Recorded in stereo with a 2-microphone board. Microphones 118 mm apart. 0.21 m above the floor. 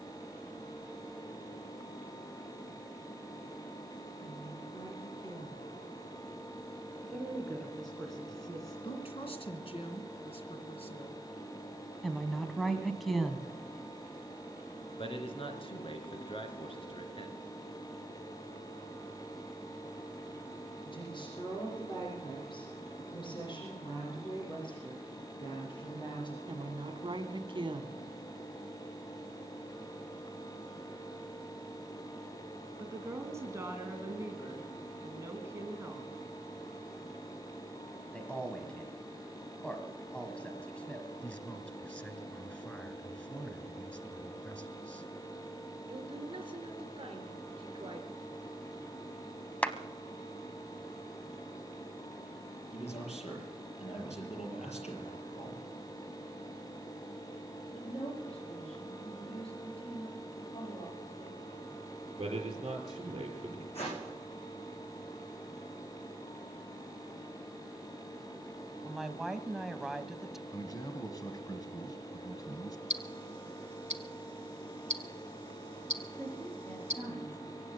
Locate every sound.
4.2 s a woman speaking: 35° left (ahead or behind), 3.5 m
7.0 s a woman speaking: 5° left (ahead or behind), 2.5 m
8.8 s a woman speaking: 50° left (ahead or behind), 2.5 m
12.0 s a woman speaking: centre (ahead or behind), 1.3 m
15.0 s a man speaking: 50° left (ahead or behind), 2.5 m
20.8 s a woman speaking: 40° left (ahead or behind), 5.5 m
26.5 s a woman speaking: 45° right (ahead or behind), 1.3 m
32.8 s a woman speaking: 25° right (ahead or behind), 2.5 m
38.1 s a man speaking: 10° left (ahead or behind), 1.6 m
41.2 s a man speaking: 10° left (ahead or behind), 2 m
45.9 s a woman speaking: 45° right (ahead or behind), 3.5 m
49.6 s a clap: 10° left (ahead or behind), 0.9 m
52.7 s a man speaking: 65° left (ahead or behind), 5.5 m
57.7 s a woman speaking: 60° left (ahead or behind), 7.5 m
62.2 s a man speaking: 40° right (ahead or behind), 4 m
63.7 s a whoosh: 60° left (ahead or behind), 9.5 m
68.8 s a woman speaking: 5° right (ahead or behind), 1.0 m
70.5 s a man speaking: 35° left (ahead or behind), 1.2 m
72.9 s ticking: 75° right (ahead or behind), 0.8 m
76.2 s a woman speaking: 20° left (ahead or behind), 4.5 m